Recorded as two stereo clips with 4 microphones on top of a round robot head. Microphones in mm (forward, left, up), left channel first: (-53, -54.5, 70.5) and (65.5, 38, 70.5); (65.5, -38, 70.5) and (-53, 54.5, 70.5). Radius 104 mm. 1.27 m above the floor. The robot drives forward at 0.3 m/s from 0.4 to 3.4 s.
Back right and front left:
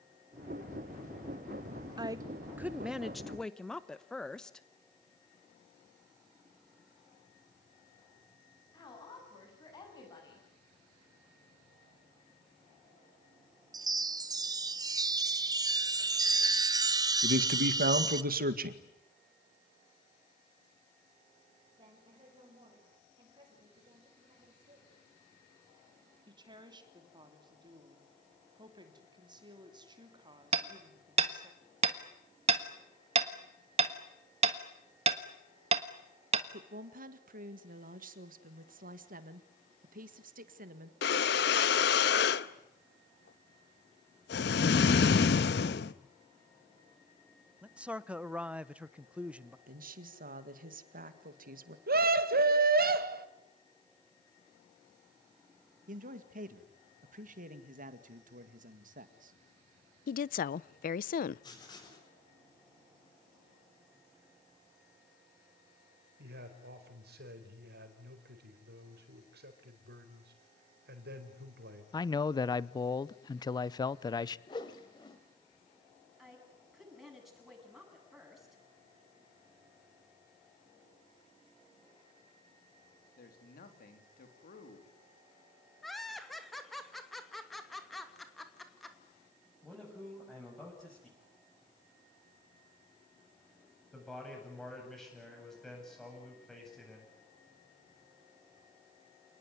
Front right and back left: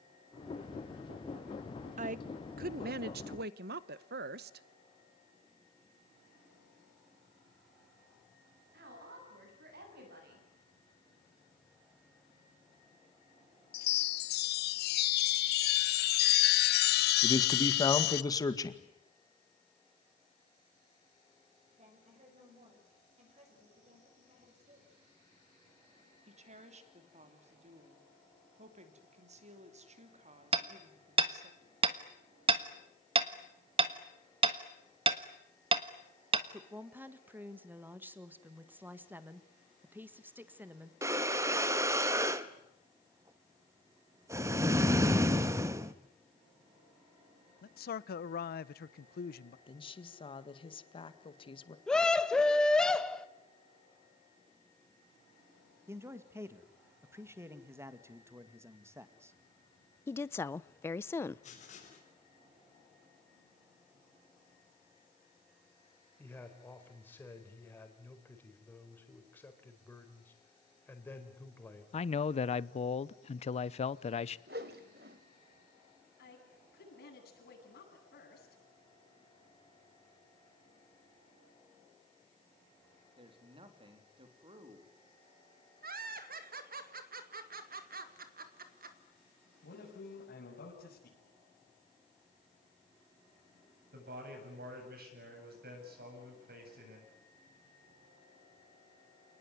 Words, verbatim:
I couldn't manage to wake him up at first. How awkward for everybody. It is to be found for the searching. Then I heard no noise, and presently began to cry in spirit. He cherished the thought of the duel, hoping to conceal its true cause even from himself. Cook one pound of prunes in a large saucepan with sliced lemon, a piece of stick cinnamon, let Sarka arrive at her conclusion. Then she saw that his faculties were... He enjoys Pater, appreciating his attitude toward his own sex. He did so very soon. He had often said he had no pity for those who accepted burdens and then complained. I know that I bawled until I felt that I should... I couldn't manage to wake him up at first. There's nothing to prove. One of whom I am about to speak. The body of the martyred missionary was then solemnly placed in it.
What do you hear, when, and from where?
2.0 s a woman speaking: 105° left, 0.7 m; by 4.7 s 130° left, 0.9 m
8.7 s a woman speaking: 155° left, 8 m
13.7 s a chime: 25° right, 0.7 m
17.2 s a man speaking: 30° left, 2 m
21.8 s a woman speaking: 95° left, 8 m
26.3 s a woman speaking: 100° left, 3 m
30.5 s hammering: 90° left, 1.4 m
36.5 s a woman speaking: 65° left, 1.6 m
41.0 s breathing: 145° right, 0.8 m
47.6 s a man speaking: 45° right, 0.9 m
49.7 s a woman speaking: 15° left, 1.8 m
51.9 s a scream: 50° left, 1.8 m
55.9 s a man speaking: 70° left, 1.9 m
60.1 s a woman speaking: 115° right, 0.5 m
61.4 s writing: 80° right, 6.5 m
66.2 s a man speaking: 40° left, 4.5 m
71.9 s a man speaking: 80° right, 0.8 m
74.5 s a whoosh: 160° left, 1.5 m
76.2 s a woman speaking: 50° right, 9.5 m
83.2 s a man speaking: 160° right, 3.5 m
85.8 s laughter: 130° left, 2.5 m
89.6 s a man speaking: 55° right, 7 m
93.9 s a man speaking: 130° left, 9 m